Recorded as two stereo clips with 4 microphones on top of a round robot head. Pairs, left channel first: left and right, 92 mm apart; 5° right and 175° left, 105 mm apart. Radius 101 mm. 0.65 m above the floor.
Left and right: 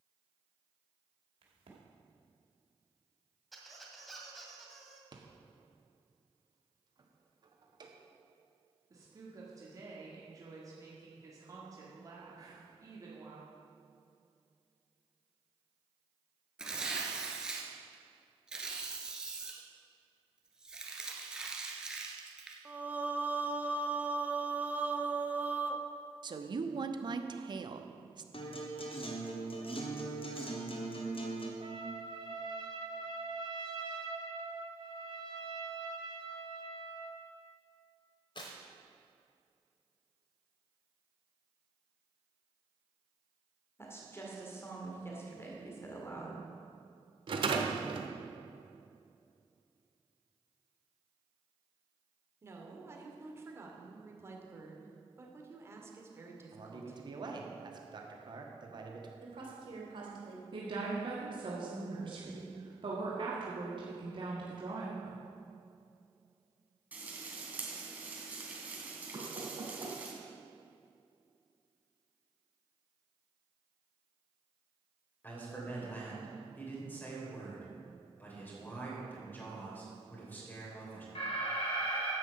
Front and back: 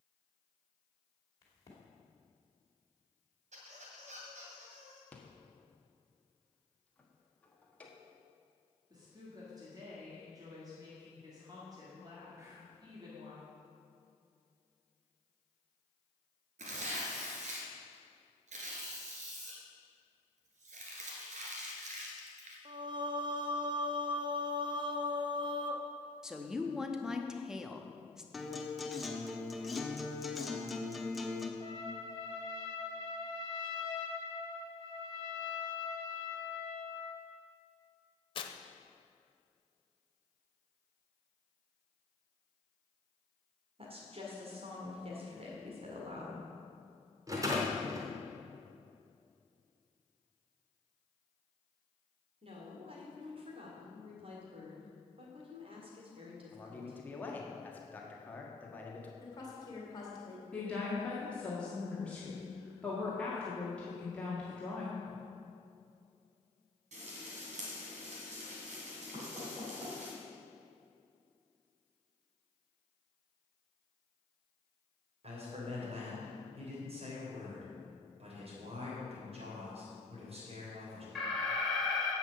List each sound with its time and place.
1.4 s a crack: 65° right, 2.5 m
3.5 s a squeak: straight behind, 2.5 m
5.1 s a rattle: 75° right, 1.4 m
8.9 s a woman speaking: 135° right, 2.0 m
12.4 s whispering: 125° right, 1.4 m
16.6 s tearing paper: 170° right, 1.7 m
22.6 s singing: 160° right, 0.9 m
26.2 s a woman speaking: 100° right, 0.9 m
28.3 s a guitar: 90° left, 1.3 m
31.6 s a trumpet: 55° right, 0.5 m
38.4 s tearing paper: 35° left, 0.7 m
43.8 s a woman speaking: 155° left, 1.8 m
47.3 s a rattle: 120° right, 1.1 m
52.4 s a woman speaking: 150° right, 2 m
56.5 s a man speaking: 75° right, 1.6 m
59.2 s a woman speaking: 60° right, 2.5 m
60.5 s a woman speaking: 80° right, 1.9 m
66.9 s frying: 160° right, 2.5 m
69.1 s knocking: 120° right, 3.5 m
75.2 s a man speaking: 160° left, 3 m
81.2 s an alarm: 90° left, 3.5 m